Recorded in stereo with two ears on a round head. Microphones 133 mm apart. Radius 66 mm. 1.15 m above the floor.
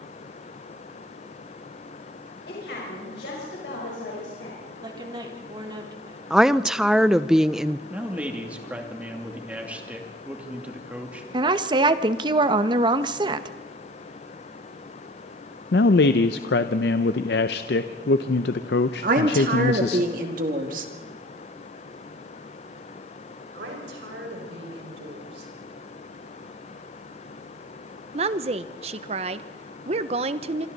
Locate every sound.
2.5 s a woman speaking: 80° left, 5 m; by 4.7 s 85° left, 4.5 m
4.8 s a woman speaking: 30° right (ahead or behind), 3.5 m
6.3 s a woman speaking: 5° right (ahead or behind), 0.5 m
7.9 s a man speaking: 10° right (ahead or behind), 2.5 m
11.3 s a woman speaking: 30° right (ahead or behind), 0.9 m
15.7 s a man speaking: 80° left, 0.6 m
19.0 s a woman speaking: 60° right (ahead or behind), 2.5 m
23.5 s a woman speaking: 85° right, 5.5 m
28.1 s a woman speaking: 45° right (ahead or behind), 0.8 m